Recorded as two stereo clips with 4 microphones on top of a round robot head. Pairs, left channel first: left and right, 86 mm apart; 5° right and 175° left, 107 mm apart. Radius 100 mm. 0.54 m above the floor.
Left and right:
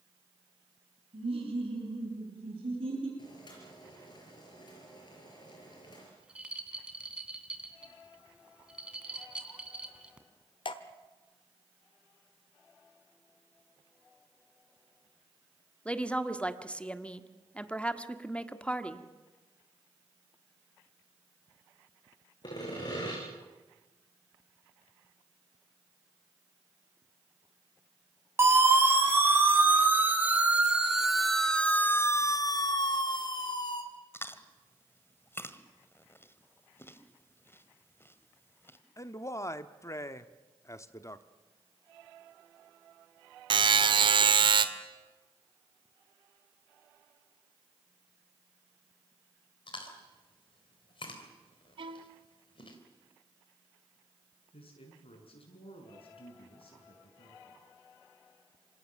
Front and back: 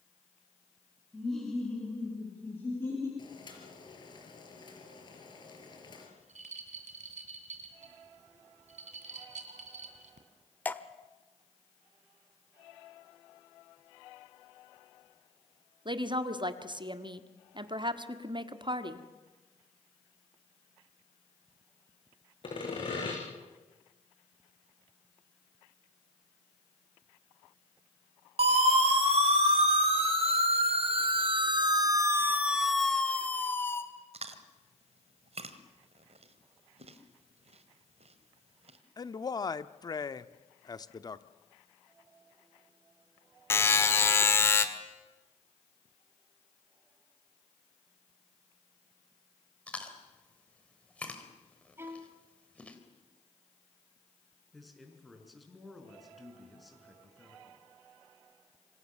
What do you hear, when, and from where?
1.1 s laughter: 90° right, 8 m; by 3.1 s 70° right, 8.5 m
3.2 s boiling: 45° left, 5 m
6.2 s a rattle: 165° right, 2.5 m
10.7 s dripping: 70° left, 1.2 m
15.8 s a woman speaking: 160° left, 1.8 m
22.4 s sawing: 40° left, 7.5 m
28.4 s a siren: 150° right, 5.5 m; by 33.8 s 65° left, 3 m
34.1 s chewing: 155° left, 1.6 m
39.0 s a man speaking: 40° left, 1.1 m
43.5 s a buzzer: 70° right, 1.6 m
49.7 s chewing: 75° left, 3.5 m
51.8 s a violin: 110° right, 1.6 m
54.5 s a man speaking: 85° left, 6.5 m